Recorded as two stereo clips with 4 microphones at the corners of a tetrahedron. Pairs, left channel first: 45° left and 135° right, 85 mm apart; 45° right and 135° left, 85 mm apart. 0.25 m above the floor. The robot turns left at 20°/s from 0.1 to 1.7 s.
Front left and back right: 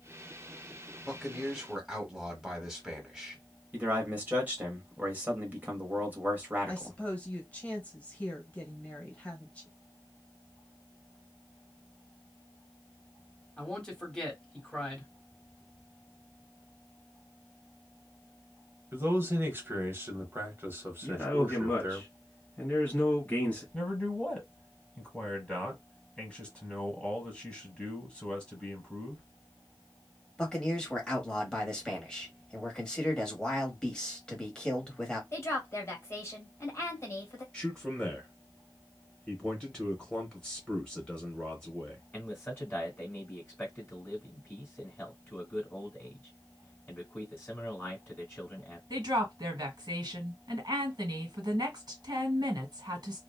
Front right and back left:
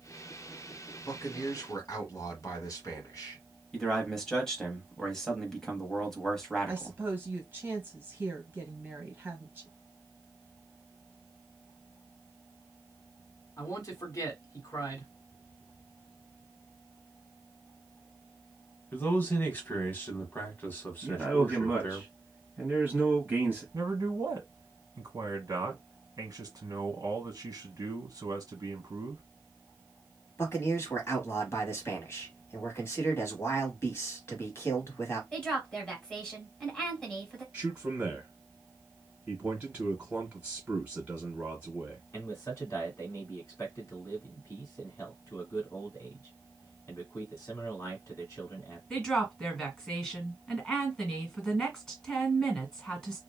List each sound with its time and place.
1.1 s a man speaking: 40° right, 1.3 m; by 3.4 s 50° right, 1.3 m
3.7 s a man speaking: 115° right, 1.0 m
6.7 s a woman speaking: 100° left, 1.2 m
13.6 s a man speaking: 35° right, 1.4 m
18.9 s a man speaking: 95° right, 1.1 m
21.0 s a man speaking: 90° left, 1.5 m
23.7 s a man speaking: 125° left, 1.2 m
30.4 s a man speaking: 30° right, 1.2 m
35.3 s a woman speaking: 30° left, 1.7 m
37.5 s a man speaking: 110° left, 1.1 m
42.1 s a man speaking: 10° right, 1.6 m
48.9 s a woman speaking: 125° right, 1.7 m